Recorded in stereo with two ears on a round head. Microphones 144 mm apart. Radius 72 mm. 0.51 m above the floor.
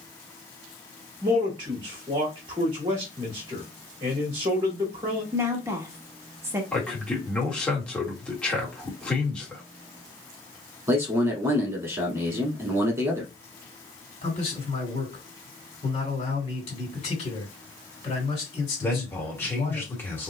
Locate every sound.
1.2 s a man speaking: 25° right (ahead or behind), 1.3 m
5.3 s a woman speaking: 15° right (ahead or behind), 1.0 m
6.7 s a man speaking: 5° left (ahead or behind), 1.4 m
10.9 s a man speaking: 15° right (ahead or behind), 1.2 m
14.2 s a man speaking: 45° left (ahead or behind), 2 m
18.8 s a man speaking: 15° left (ahead or behind), 1.6 m